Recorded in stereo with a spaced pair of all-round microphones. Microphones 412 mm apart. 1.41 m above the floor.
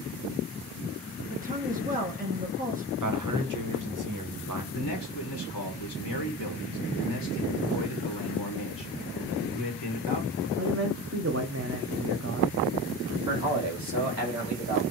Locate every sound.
1.3 s a woman speaking: 20° right (ahead or behind), 1.8 m
3.0 s a man speaking: 45° right (ahead or behind), 1.2 m
4.7 s a man speaking: 60° left (ahead or behind), 0.9 m
10.6 s a man speaking: 35° right (ahead or behind), 0.6 m
13.3 s a man speaking: 40° right (ahead or behind), 2.5 m